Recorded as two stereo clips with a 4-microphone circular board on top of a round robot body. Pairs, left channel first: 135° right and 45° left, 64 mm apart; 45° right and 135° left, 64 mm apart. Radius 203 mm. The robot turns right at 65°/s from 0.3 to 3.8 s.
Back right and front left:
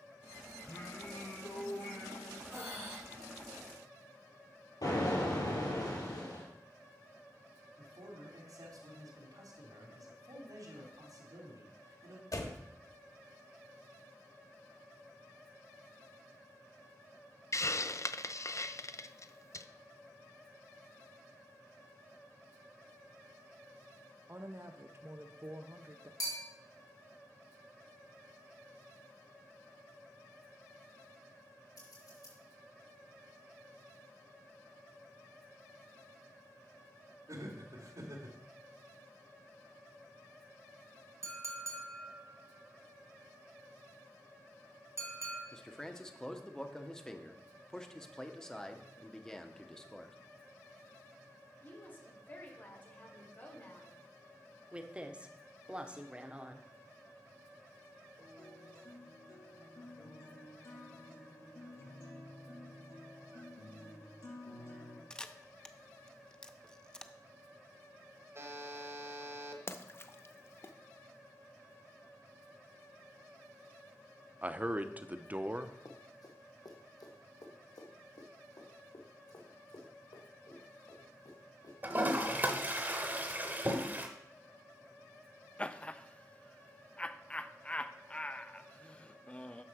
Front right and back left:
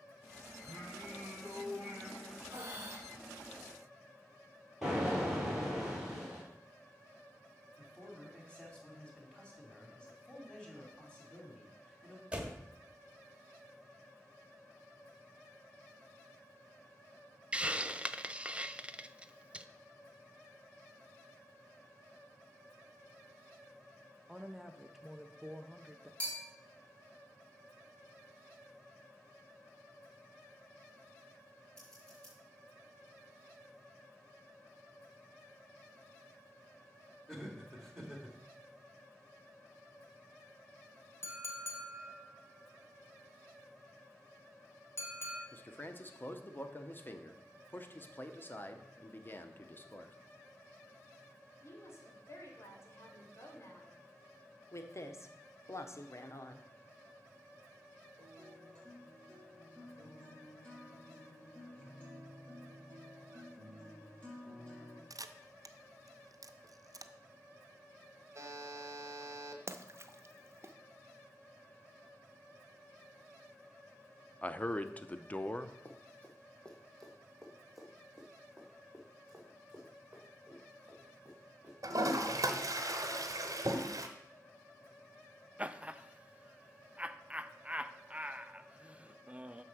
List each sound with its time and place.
0.6 s singing: 150° left, 3 m; by 2.4 s 95° right, 3 m
2.5 s breathing: 145° left, 5 m; by 3.0 s 175° left, 5 m
4.8 s an explosion: 140° right, 4.5 m
7.8 s a man speaking: 35° left, 3 m
12.3 s a door slam: 155° right, 1.7 m
17.5 s a hiss: 155° right, 0.6 m
24.3 s a woman speaking: 55° left, 0.9 m
26.2 s a bell: 115° right, 4 m
31.8 s scissors: 120° right, 5.5 m
37.3 s laughter: 40° left, 1.9 m
41.2 s a clink: 5° left, 2 m
45.5 s a man speaking: 65° right, 1.3 m
51.6 s a woman speaking: 80° right, 3 m
54.7 s a woman speaking: 25° right, 1.3 m
58.2 s a guitar: 115° right, 5.5 m
65.1 s a camera shutter: 145° left, 0.6 m
68.3 s a buzzer: 95° left, 1.1 m
69.7 s a splash: 175° left, 0.8 m
74.4 s a man speaking: straight ahead, 0.9 m
75.8 s running footsteps: 105° right, 1.4 m; by 81.7 s 155° right, 4 m
81.8 s a toilet flushing: 105° left, 1.0 m
85.6 s laughter: straight behind, 0.8 m